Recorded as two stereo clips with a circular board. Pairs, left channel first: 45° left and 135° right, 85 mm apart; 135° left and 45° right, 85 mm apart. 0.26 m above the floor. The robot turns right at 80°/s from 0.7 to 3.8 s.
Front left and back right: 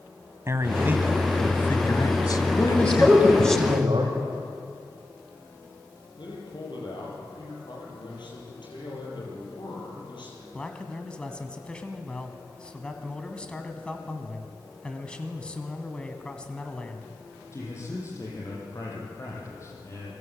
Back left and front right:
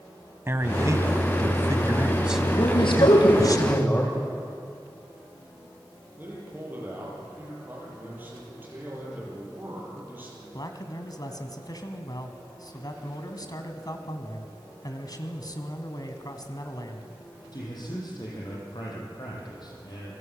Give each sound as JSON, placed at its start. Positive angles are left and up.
{"t": 0.5, "sound": "a man speaking", "azimuth_deg": -95, "distance_m": 1.7}
{"t": 2.6, "sound": "a man speaking", "azimuth_deg": 100, "distance_m": 7.5}
{"t": 6.2, "sound": "a man speaking", "azimuth_deg": 20, "distance_m": 8.5}
{"t": 10.5, "sound": "a man speaking", "azimuth_deg": 120, "distance_m": 2.5}
{"t": 17.5, "sound": "a man speaking", "azimuth_deg": 100, "distance_m": 8.0}